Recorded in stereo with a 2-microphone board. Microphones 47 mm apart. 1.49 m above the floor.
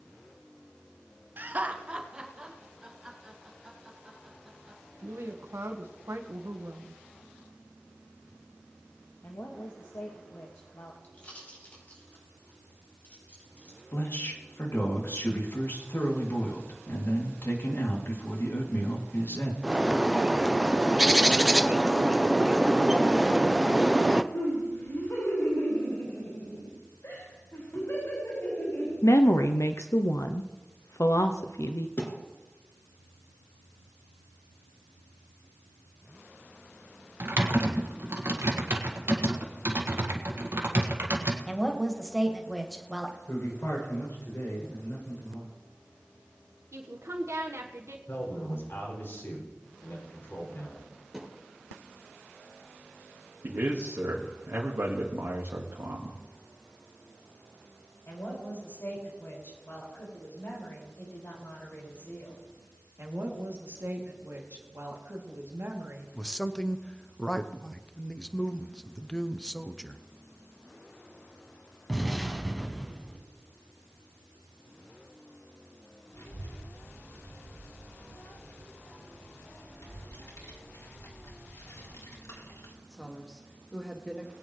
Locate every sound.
1.4 s laughter: 45° right (ahead or behind), 0.7 m; by 4.8 s 15° right (ahead or behind), 5.5 m
5.0 s a woman speaking: 70° right (ahead or behind), 1.5 m
9.2 s a woman speaking: 70° left (ahead or behind), 1.7 m
11.0 s a pop: 30° left (ahead or behind), 5 m
13.9 s a man speaking: 60° left (ahead or behind), 2.5 m
19.6 s a bird: 15° right (ahead or behind), 0.5 m
24.3 s laughter: 75° left (ahead or behind), 5 m
29.0 s a woman speaking: 75° left (ahead or behind), 0.5 m
32.0 s a thud: 55° left (ahead or behind), 2.5 m
37.2 s typing on a keyboard: 55° right (ahead or behind), 1.6 m
41.5 s a woman speaking: centre (ahead or behind), 1.7 m
43.3 s a man speaking: 60° left (ahead or behind), 7 m
46.7 s a woman speaking: 70° right (ahead or behind), 1.3 m
48.1 s a man speaking: 55° left (ahead or behind), 6 m
51.1 s a thud: 5° right (ahead or behind), 4.5 m
53.4 s a man speaking: 80° right, 1.7 m
58.0 s a woman speaking: 55° left (ahead or behind), 5.5 m
63.0 s a woman speaking: 60° right (ahead or behind), 2.5 m
66.2 s a man speaking: 15° left (ahead or behind), 0.7 m
71.9 s an explosion: 10° left (ahead or behind), 2 m
76.1 s a child speaking: 85° left, 3.5 m
82.9 s a woman speaking: centre (ahead or behind), 1.3 m